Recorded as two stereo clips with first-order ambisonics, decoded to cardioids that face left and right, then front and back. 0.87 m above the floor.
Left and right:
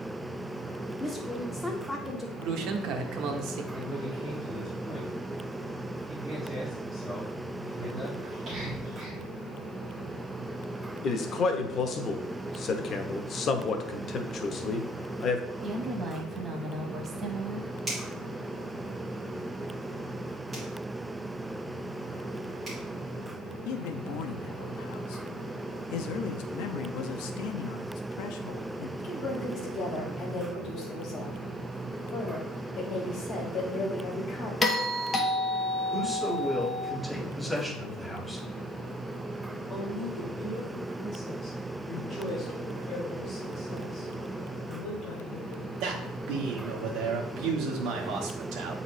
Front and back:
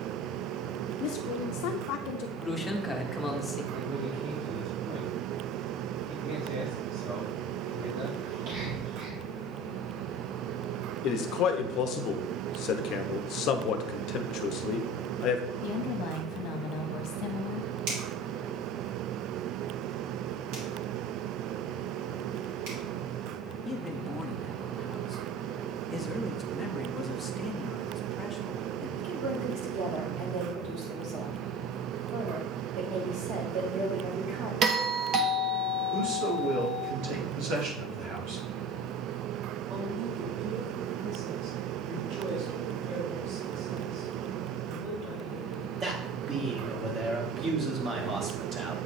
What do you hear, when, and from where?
1.0 s a woman speaking: 10° left, 0.5 m
2.4 s a man speaking: 80° right, 0.9 m
3.7 s a man speaking: 175° left, 3.5 m
8.2 s whispering: 155° right, 1.8 m
11.0 s a man speaking: 35° left, 0.8 m
15.6 s a woman speaking: 20° right, 0.8 m
17.9 s a finger snap: 170° right, 2.5 m
23.6 s a man speaking: 75° left, 0.8 m
29.0 s a woman speaking: 140° left, 3 m
34.6 s a doorbell: 150° left, 0.8 m
35.9 s a man speaking: straight behind, 1.9 m
39.7 s a woman speaking: 150° left, 2.5 m
45.8 s a man speaking: 120° right, 1.5 m